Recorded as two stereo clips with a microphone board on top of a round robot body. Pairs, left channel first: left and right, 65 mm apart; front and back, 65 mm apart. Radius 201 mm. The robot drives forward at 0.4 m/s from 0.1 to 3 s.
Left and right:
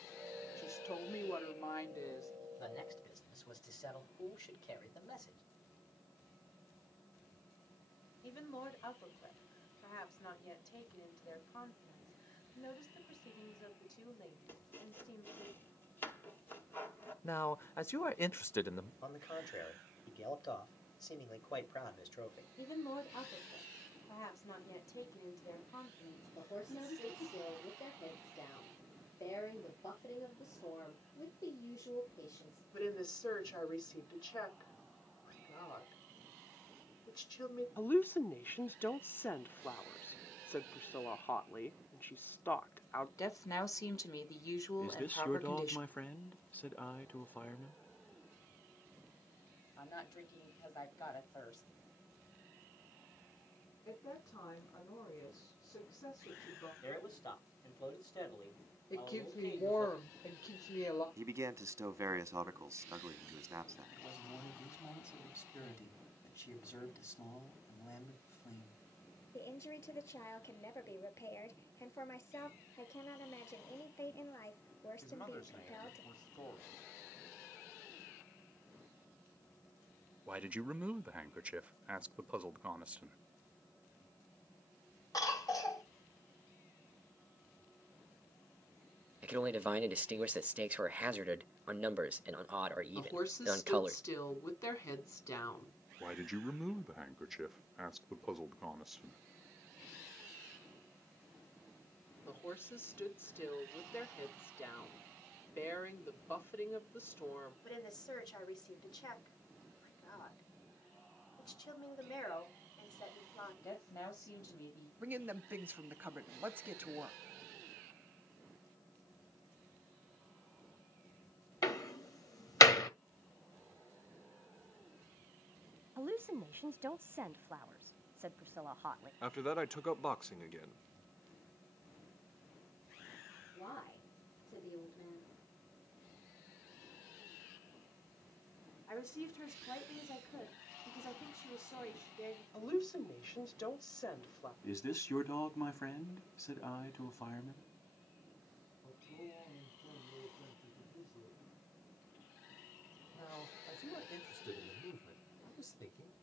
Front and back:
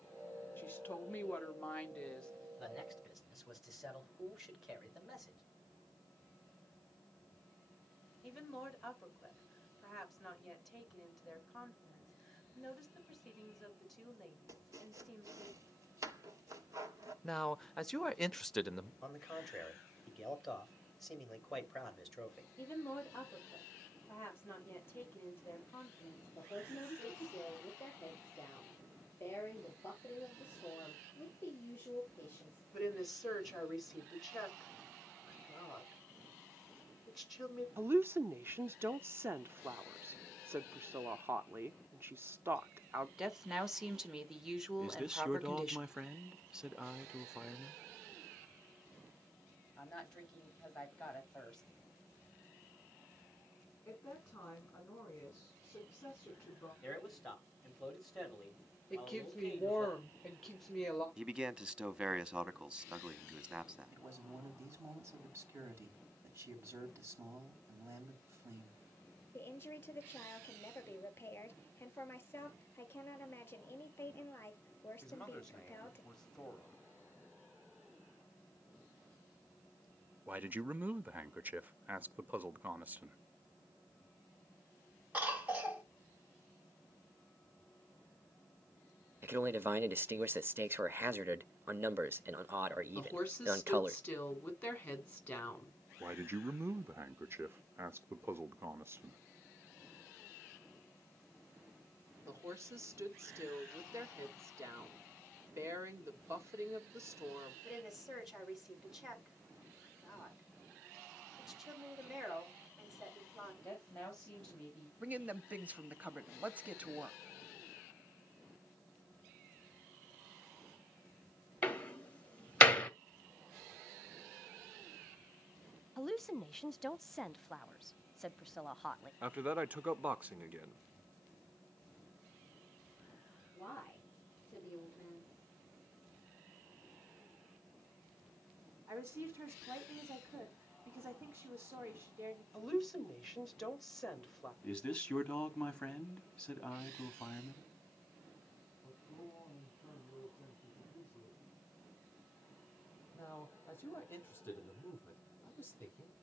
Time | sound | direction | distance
0.6 | a woman speaking | 55° left | 2 m
2.6 | a man speaking | 90° left | 4 m
8.2 | a woman speaking | 90° left | 3.5 m
14.5 | chopping | 145° left | 1.4 m
17.2 | a man speaking | 80° left | 0.8 m
19.0 | a man speaking | 85° left | 3 m
22.6 | a woman speaking | 60° left | 6.5 m
26.4 | a woman speaking | 55° left | 4 m
32.7 | a woman speaking | 90° left | 5.5 m
37.8 | a woman speaking | 140° left | 1.0 m
43.2 | a woman speaking | 100° left | 1.9 m
44.8 | a man speaking | 115° left | 0.9 m
49.8 | a woman speaking | 80° left | 4.5 m
53.9 | a woman speaking | 70° left | 6.5 m
56.8 | a man speaking | 85° left | 5.5 m
58.9 | a woman speaking | 85° left | 1.8 m
61.2 | a man speaking | 110° right | 1.0 m
63.9 | a man speaking | 130° left | 4 m
69.3 | a woman speaking | 55° left | 3.5 m
75.0 | a man speaking | 80° left | 3 m
80.3 | a man speaking | 145° right | 0.8 m
85.1 | a cough | 115° left | 2.5 m
89.2 | a man speaking | 150° right | 1.1 m
93.0 | a woman speaking | 65° left | 3.5 m
96.0 | a man speaking | 175° right | 0.8 m
102.3 | a woman speaking | 140° left | 2.5 m
107.6 | a woman speaking | 95° left | 5 m
113.6 | a woman speaking | 75° left | 3.5 m
115.0 | a woman speaking | 130° right | 1.3 m
121.6 | a door slam | 65° left | 1.2 m
126.0 | a woman speaking | 80° right | 0.8 m
129.2 | a man speaking | 155° left | 0.7 m
133.5 | a woman speaking | 65° left | 7 m
138.9 | a woman speaking | 130° left | 3.5 m
142.5 | a woman speaking | 85° left | 2.5 m
144.6 | a man speaking | 70° left | 2 m
148.8 | a man speaking | 70° left | 5 m
153.1 | a man speaking | 60° left | 8.5 m